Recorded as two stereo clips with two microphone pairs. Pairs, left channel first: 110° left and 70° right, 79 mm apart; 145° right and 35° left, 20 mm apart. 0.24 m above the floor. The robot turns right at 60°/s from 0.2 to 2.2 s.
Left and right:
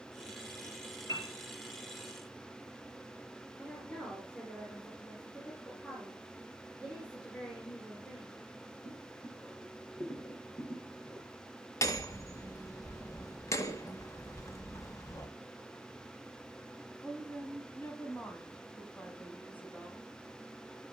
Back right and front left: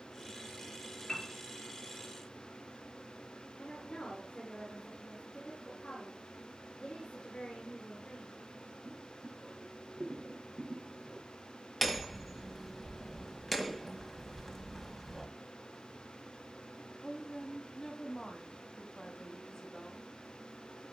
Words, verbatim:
No, said the eleventh gentleman, it's a difficult problem. It is such a very unusual thing. Oh, then, never mind, replied Lady Isabel.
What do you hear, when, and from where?
1.1 s a piano: 110° left, 3.5 m; by 1.3 s 120° left, 3.5 m
3.6 s a woman speaking: 175° right, 3 m
8.8 s boiling: 70° left, 4 m
11.8 s hammering: 120° left, 1.3 m
17.0 s a woman speaking: 165° left, 1.7 m